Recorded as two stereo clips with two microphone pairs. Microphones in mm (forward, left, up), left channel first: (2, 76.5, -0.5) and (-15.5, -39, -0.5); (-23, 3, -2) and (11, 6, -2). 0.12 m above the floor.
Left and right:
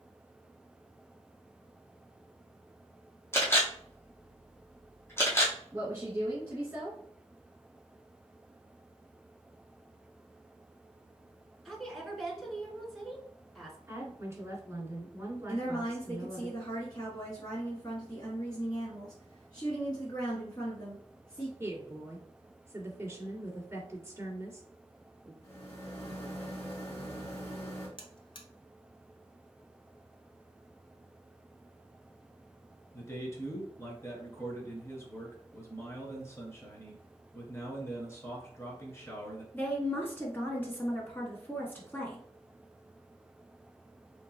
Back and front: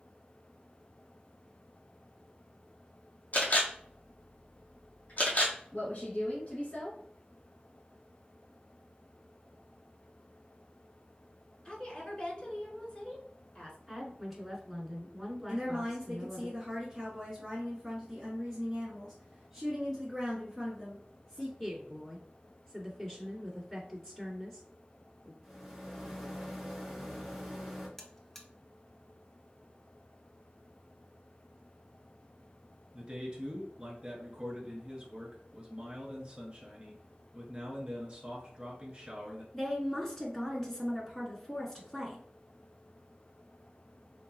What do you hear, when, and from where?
3.3 s a camera shutter: 150° left, 1.3 m
5.7 s a woman speaking: 165° right, 1.6 m
11.7 s a woman speaking: 165° left, 1.3 m
13.9 s a woman speaking: 80° right, 1.1 m
15.5 s a woman speaking: 90° left, 1.2 m
21.6 s a woman speaking: 120° right, 1.8 m
25.4 s a rattle: 80° left, 1.5 m
28.0 s a buzzer: 110° left, 0.6 m
32.9 s a man speaking: 35° left, 1.3 m
39.5 s a woman speaking: 125° left, 1.2 m